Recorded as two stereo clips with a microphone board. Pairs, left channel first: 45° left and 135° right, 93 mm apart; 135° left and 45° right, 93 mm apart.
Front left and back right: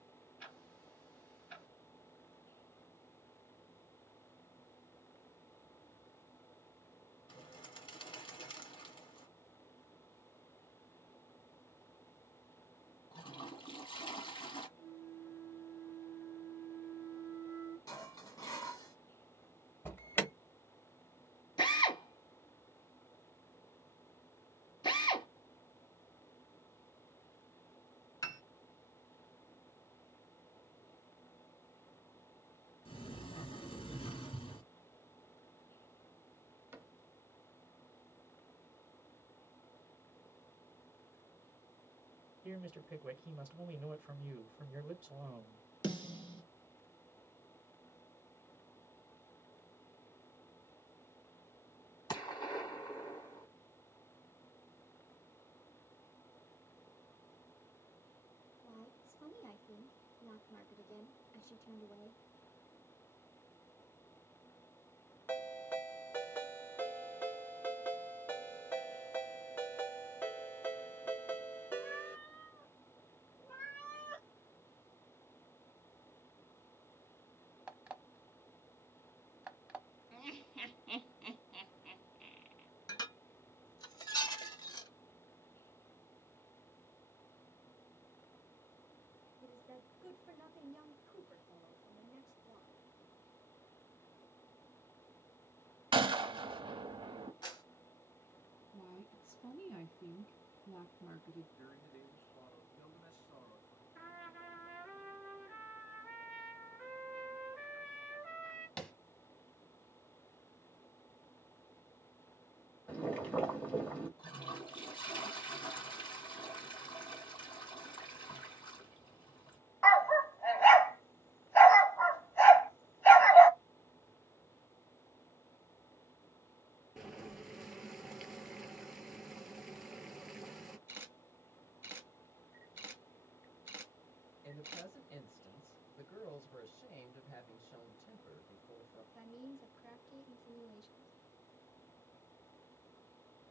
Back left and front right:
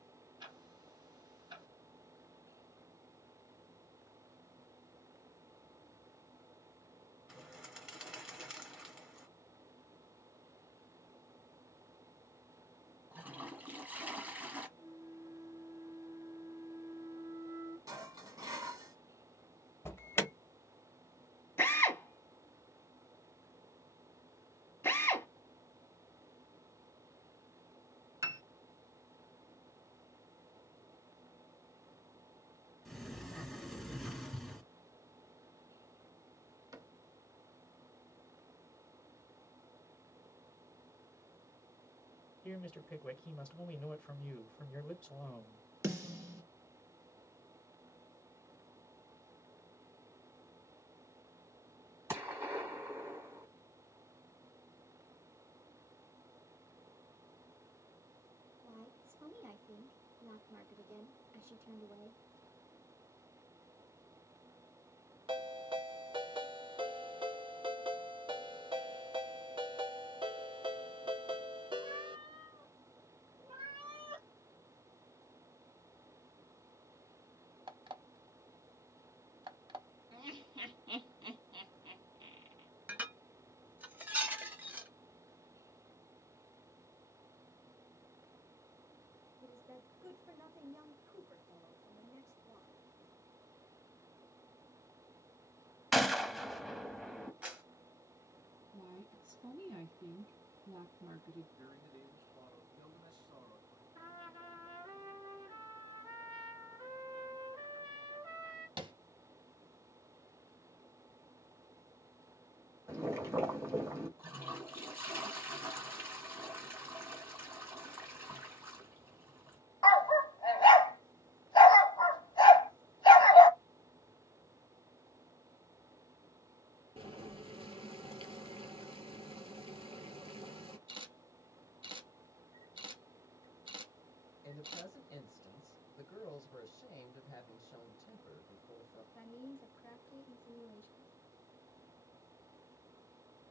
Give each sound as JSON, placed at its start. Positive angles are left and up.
{"t": 0.4, "sound": "ticking", "azimuth_deg": -30, "distance_m": 2.5}
{"t": 7.3, "sound": "a bird", "azimuth_deg": 35, "distance_m": 1.7}
{"t": 13.1, "sound": "a toilet flushing", "azimuth_deg": 25, "distance_m": 0.9}
{"t": 14.8, "sound": "a flute", "azimuth_deg": -80, "distance_m": 1.2}
{"t": 17.9, "sound": "dishes clattering", "azimuth_deg": 0, "distance_m": 1.5}
{"t": 19.9, "sound": "an alarm", "azimuth_deg": 95, "distance_m": 0.9}
{"t": 21.6, "sound": "a drill", "azimuth_deg": 70, "distance_m": 0.9}
{"t": 28.2, "sound": "a piano", "azimuth_deg": 5, "distance_m": 0.8}
{"t": 32.9, "sound": "a sliding door", "azimuth_deg": 45, "distance_m": 1.5}
{"t": 36.7, "sound": "a cupboard door", "azimuth_deg": -75, "distance_m": 0.8}
{"t": 42.4, "sound": "a man speaking", "azimuth_deg": -175, "distance_m": 0.9}
{"t": 45.8, "sound": "a snare drum", "azimuth_deg": 15, "distance_m": 1.7}
{"t": 52.1, "sound": "a gunshot", "azimuth_deg": 10, "distance_m": 3.0}
{"t": 58.6, "sound": "a woman speaking", "azimuth_deg": 5, "distance_m": 1.8}
{"t": 65.3, "sound": "a ringtone", "azimuth_deg": -25, "distance_m": 1.5}
{"t": 71.8, "sound": "a cat meowing", "azimuth_deg": -25, "distance_m": 1.9}
{"t": 77.7, "sound": "an alarm clock", "azimuth_deg": -60, "distance_m": 0.9}
{"t": 80.1, "sound": "laughter", "azimuth_deg": -35, "distance_m": 2.5}
{"t": 82.9, "sound": "dishes clattering", "azimuth_deg": 20, "distance_m": 1.1}
{"t": 89.4, "sound": "a woman speaking", "azimuth_deg": -60, "distance_m": 1.1}
{"t": 95.9, "sound": "a gunshot", "azimuth_deg": -135, "distance_m": 0.7}
{"t": 97.4, "sound": "a clap", "azimuth_deg": 30, "distance_m": 1.6}
{"t": 98.7, "sound": "a woman speaking", "azimuth_deg": -25, "distance_m": 2.5}
{"t": 101.6, "sound": "a man speaking", "azimuth_deg": -20, "distance_m": 2.0}
{"t": 104.0, "sound": "a trumpet", "azimuth_deg": -40, "distance_m": 2.5}
{"t": 108.8, "sound": "tapping", "azimuth_deg": -35, "distance_m": 1.3}
{"t": 112.9, "sound": "boiling", "azimuth_deg": -15, "distance_m": 1.6}
{"t": 114.2, "sound": "a toilet flushing", "azimuth_deg": 15, "distance_m": 2.5}
{"t": 119.8, "sound": "a dog barking", "azimuth_deg": 110, "distance_m": 0.8}
{"t": 127.0, "sound": "boiling", "azimuth_deg": -50, "distance_m": 1.0}
{"t": 130.9, "sound": "a camera shutter", "azimuth_deg": -70, "distance_m": 1.1}
{"t": 134.4, "sound": "a woman speaking", "azimuth_deg": 105, "distance_m": 1.8}
{"t": 139.1, "sound": "a woman speaking", "azimuth_deg": 150, "distance_m": 1.2}